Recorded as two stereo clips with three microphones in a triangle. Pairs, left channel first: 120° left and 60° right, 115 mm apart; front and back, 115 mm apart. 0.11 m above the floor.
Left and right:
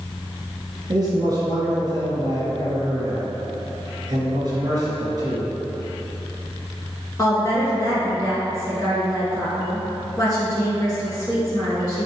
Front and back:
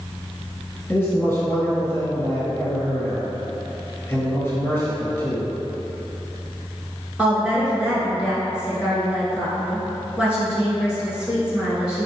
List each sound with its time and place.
0.9 s a man speaking: 55° right, 1.8 m
7.2 s a woman speaking: 110° left, 1.2 m